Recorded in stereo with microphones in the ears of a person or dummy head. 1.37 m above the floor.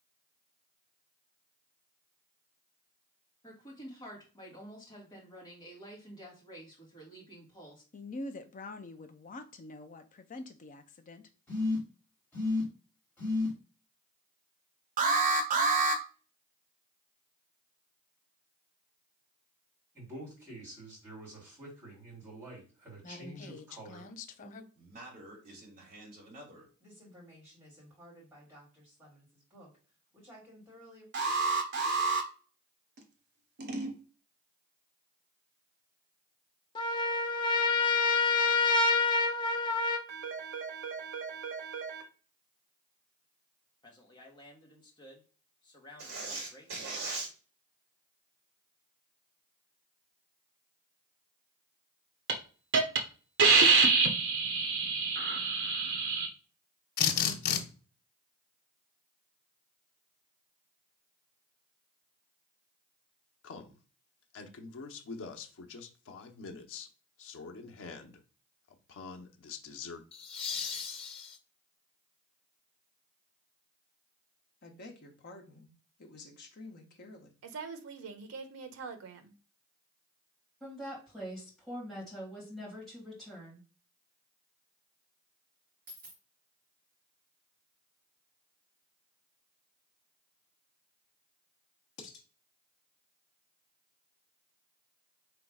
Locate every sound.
3.4 s a woman speaking: 15° left (ahead or behind), 1.9 m
7.9 s a woman speaking: 35° left (ahead or behind), 0.6 m
11.5 s a phone buzzing: 5° left (ahead or behind), 2 m
15.0 s an alarm: 50° right (ahead or behind), 0.9 m
19.9 s a man speaking: 20° right (ahead or behind), 2.5 m
23.0 s a woman speaking: 50° left (ahead or behind), 0.9 m
24.8 s a man speaking: 45° right (ahead or behind), 2 m
26.8 s a woman speaking: 20° right (ahead or behind), 2.5 m
31.1 s an alarm: 55° right (ahead or behind), 1.0 m
33.0 s scissors: 55° right (ahead or behind), 0.8 m
36.8 s a trumpet: 20° left (ahead or behind), 0.5 m
40.1 s a phone ringing: 65° right (ahead or behind), 1.0 m
43.8 s a man speaking: 15° left (ahead or behind), 1.2 m
46.0 s writing: 65° right (ahead or behind), 1.8 m
52.3 s a hiss: 65° right (ahead or behind), 0.9 m
57.0 s a drill: 55° left (ahead or behind), 0.9 m
63.4 s a man speaking: 80° left, 0.9 m
70.1 s laughter: 40° left (ahead or behind), 0.5 m
74.6 s a woman speaking: 50° left (ahead or behind), 1.2 m
77.4 s a woman speaking: 80° right, 0.8 m
80.6 s a woman speaking: 5° right (ahead or behind), 2.5 m
85.9 s a dropped coin: 30° right (ahead or behind), 2.5 m
92.0 s dishes clattering: 45° left (ahead or behind), 1.1 m